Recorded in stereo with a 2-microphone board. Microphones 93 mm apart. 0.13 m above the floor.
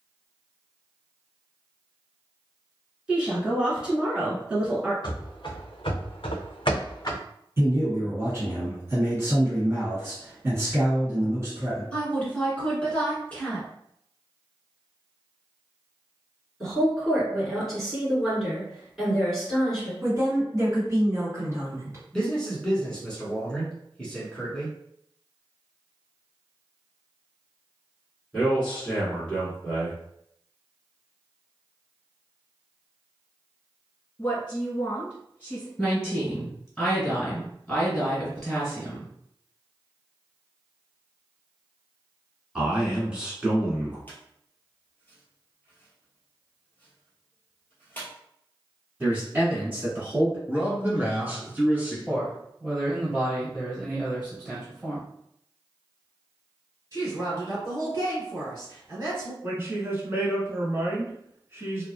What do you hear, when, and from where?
3.1 s a woman speaking: 15° right (ahead or behind), 1.4 m
5.0 s running footsteps: 50° left (ahead or behind), 1.0 m; by 7.2 s 35° left (ahead or behind), 0.6 m
7.6 s a man speaking: 30° right (ahead or behind), 1.6 m
11.9 s a woman speaking: 15° left (ahead or behind), 1.3 m
16.6 s a woman speaking: 5° right (ahead or behind), 1.8 m
20.0 s a woman speaking: 30° right (ahead or behind), 1.8 m
22.1 s a man speaking: 10° left (ahead or behind), 1.0 m
28.3 s a man speaking: 10° left (ahead or behind), 1.6 m
34.2 s a woman speaking: 20° left (ahead or behind), 1.4 m
35.8 s a woman speaking: 5° left (ahead or behind), 1.6 m
42.5 s a man speaking: 10° right (ahead or behind), 1.1 m
44.1 s a squeak: 25° left (ahead or behind), 1.0 m
49.0 s a man speaking: 20° right (ahead or behind), 1.1 m
50.5 s a man speaking: 20° right (ahead or behind), 1.5 m
52.1 s a man speaking: 5° right (ahead or behind), 1.9 m
56.9 s a woman speaking: 35° right (ahead or behind), 1.5 m
59.4 s a woman speaking: 25° right (ahead or behind), 1.1 m